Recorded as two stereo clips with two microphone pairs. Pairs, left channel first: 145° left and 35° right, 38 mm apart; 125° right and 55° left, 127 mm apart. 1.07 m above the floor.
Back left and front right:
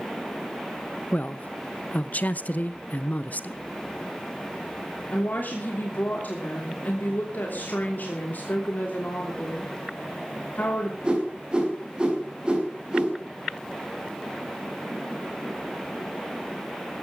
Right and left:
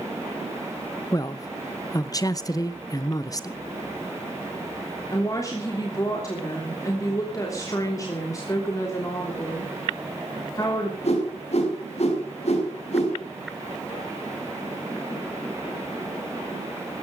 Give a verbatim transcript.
well, of chastity and modesty. And why should you be brought to them and be looked at strangely and spoken of inaudibly? How are the...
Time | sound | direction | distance
1.1 | a man speaking | straight behind | 0.9 m
5.1 | a woman speaking | 175° left | 3 m
11.0 | a whoosh | 100° right | 5.5 m